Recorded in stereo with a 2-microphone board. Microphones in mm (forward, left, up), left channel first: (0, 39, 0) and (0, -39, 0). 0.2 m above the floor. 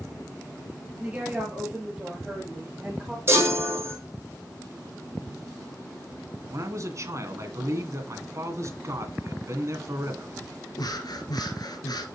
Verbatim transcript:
Nigarian opened the door hurriedly and caught me. When I was a child, I believed that my father's garden had been there forever.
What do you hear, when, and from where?
1.0 s a woman speaking: 20° right (ahead or behind), 3.5 m; by 3.2 s 10° right (ahead or behind), 4.5 m
3.3 s a chime: 35° right (ahead or behind), 3.5 m
6.5 s a man speaking: 45° right (ahead or behind), 1.9 m
10.8 s breathing: 70° left (ahead or behind), 1.6 m